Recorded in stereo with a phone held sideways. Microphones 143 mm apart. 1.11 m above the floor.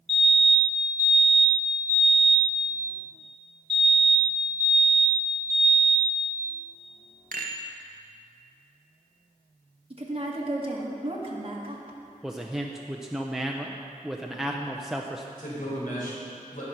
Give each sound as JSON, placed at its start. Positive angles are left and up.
{"t": 0.1, "sound": "a fire alarm", "side_deg": -35, "distance_m": 2.5}
{"t": 7.3, "sound": "a rattle", "side_deg": -80, "distance_m": 1.0}
{"t": 9.9, "sound": "a woman speaking", "side_deg": -40, "distance_m": 2.0}
{"t": 12.2, "sound": "a man speaking", "side_deg": -5, "distance_m": 0.6}
{"t": 15.4, "sound": "a man speaking", "side_deg": 70, "distance_m": 4.5}